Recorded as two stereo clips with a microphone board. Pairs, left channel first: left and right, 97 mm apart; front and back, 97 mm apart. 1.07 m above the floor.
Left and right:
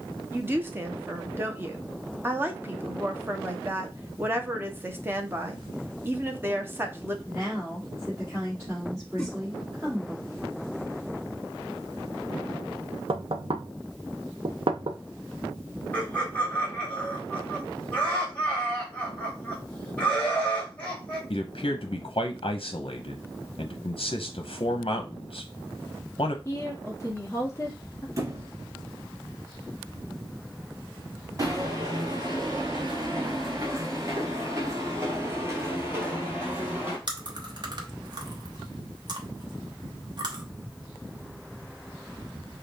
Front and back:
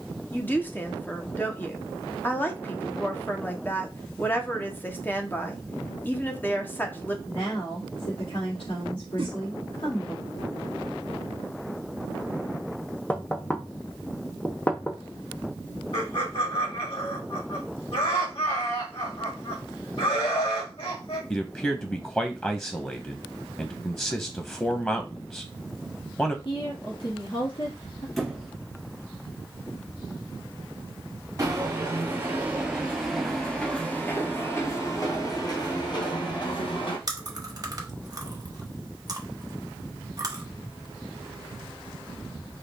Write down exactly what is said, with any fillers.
You do stand firm, don't you? I like people who are firm like that, whatever it is they stand by, even if they are such lip... Now, said the kind tones briskly, come. It appeared to be quite isolated and to consist of four mountains. One of... Here, Otini halted.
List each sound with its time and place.
0.3 s a woman speaking: 50° right, 0.8 m
7.3 s a woman speaking: 10° right, 2 m
9.2 s a whoosh: 165° left, 1.0 m
13.1 s knocking: 70° right, 0.6 m
15.9 s laughter: 15° left, 2.0 m
21.3 s a man speaking: 70° left, 0.6 m
26.4 s a woman speaking: 30° left, 1.8 m
28.2 s a squeak: 90° right, 1.2 m
31.4 s footsteps: 130° right, 1.7 m; by 37.0 s 20° right, 2 m
37.1 s chewing: 130° right, 0.9 m